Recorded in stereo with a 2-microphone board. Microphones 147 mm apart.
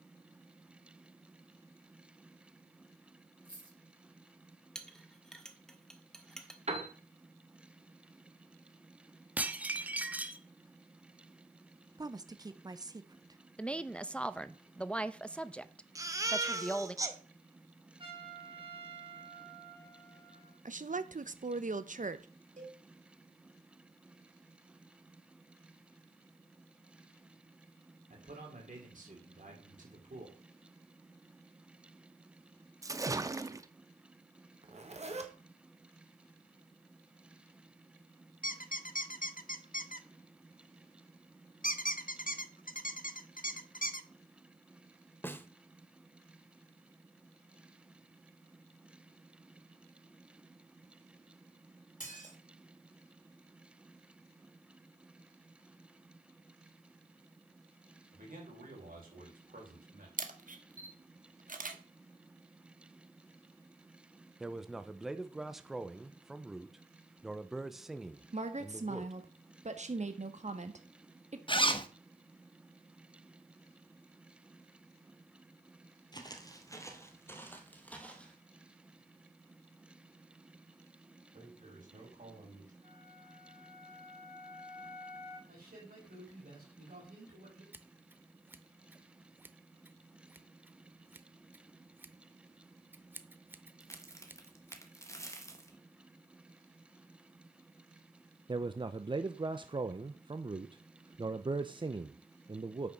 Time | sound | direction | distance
3.5 | a dropped coin | 70° right (ahead or behind) | 5 m
4.8 | a clink | 5° left (ahead or behind) | 1.2 m
6.7 | a piano | 50° right (ahead or behind) | 1.9 m
9.4 | dishes clattering | 10° right (ahead or behind) | 0.8 m
12.0 | a woman speaking | 25° right (ahead or behind) | 0.8 m
13.6 | a woman speaking | 10° left (ahead or behind) | 0.6 m
15.9 | a baby crying | 25° right (ahead or behind) | 1.1 m
18.0 | a trumpet | 40° right (ahead or behind) | 4 m
20.6 | a woman speaking | 60° right (ahead or behind) | 0.8 m
22.6 | a cowbell | 60° right (ahead or behind) | 5 m
28.1 | a man speaking | 65° right (ahead or behind) | 3.5 m
32.8 | a splash | 25° right (ahead or behind) | 0.6 m
34.6 | a zipper | 50° right (ahead or behind) | 1.4 m
38.4 | a squeak | 70° left (ahead or behind) | 0.7 m
45.2 | a snare drum | 15° left (ahead or behind) | 0.9 m
52.0 | dishes clattering | 60° left (ahead or behind) | 3 m
58.1 | a man speaking | 75° right (ahead or behind) | 5 m
60.2 | a camera shutter | 65° right (ahead or behind) | 1.3 m
64.4 | a man speaking | centre (ahead or behind) | 0.8 m
68.3 | a woman speaking | 50° right (ahead or behind) | 1.4 m
71.5 | a zipper | 35° left (ahead or behind) | 0.7 m
76.1 | footsteps | 30° left (ahead or behind) | 1.5 m
81.3 | a man speaking | 65° right (ahead or behind) | 6 m
82.8 | a flute | 65° right (ahead or behind) | 5.5 m
85.5 | a man speaking | 80° right | 5 m
87.7 | scissors | 15° right (ahead or behind) | 0.7 m
93.8 | a crack | 20° left (ahead or behind) | 1.6 m
98.5 | a man speaking | 35° right (ahead or behind) | 0.6 m